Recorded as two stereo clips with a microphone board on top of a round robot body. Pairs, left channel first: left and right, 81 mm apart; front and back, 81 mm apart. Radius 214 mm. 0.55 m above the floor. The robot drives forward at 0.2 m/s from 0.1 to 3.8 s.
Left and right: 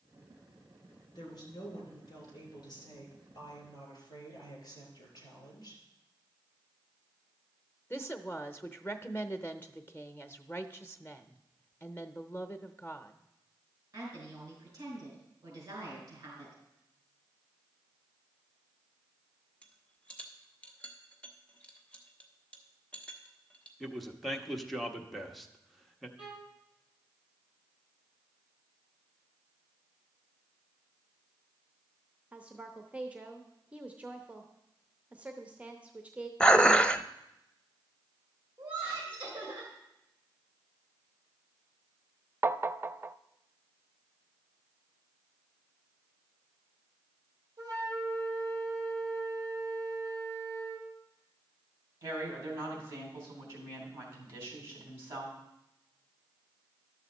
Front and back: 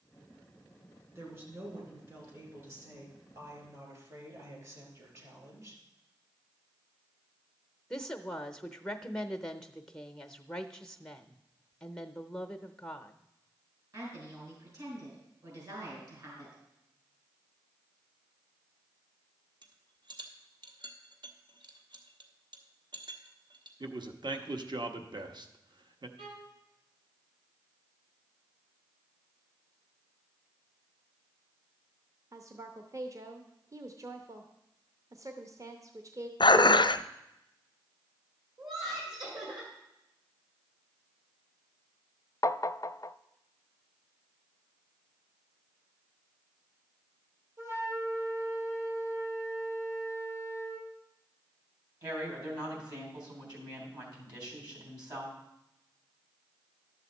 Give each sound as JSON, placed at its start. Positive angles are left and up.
{"t": 1.1, "sound": "a woman speaking", "azimuth_deg": 125, "distance_m": 3.5}
{"t": 7.9, "sound": "a woman speaking", "azimuth_deg": 70, "distance_m": 0.9}
{"t": 13.9, "sound": "a woman speaking", "azimuth_deg": -140, "distance_m": 5.0}
{"t": 19.6, "sound": "a rattle", "azimuth_deg": 165, "distance_m": 1.3}
{"t": 23.8, "sound": "a man speaking", "azimuth_deg": 180, "distance_m": 1.1}
{"t": 26.2, "sound": "a violin", "azimuth_deg": -165, "distance_m": 2.5}
{"t": 32.3, "sound": "a woman speaking", "azimuth_deg": -155, "distance_m": 1.0}
{"t": 36.4, "sound": "dishes clattering", "azimuth_deg": 15, "distance_m": 0.5}
{"t": 38.6, "sound": "laughter", "azimuth_deg": -155, "distance_m": 2.0}
{"t": 42.4, "sound": "tapping", "azimuth_deg": -35, "distance_m": 0.5}
{"t": 47.6, "sound": "a flute", "azimuth_deg": -125, "distance_m": 2.5}
{"t": 52.0, "sound": "a woman speaking", "azimuth_deg": -145, "distance_m": 3.5}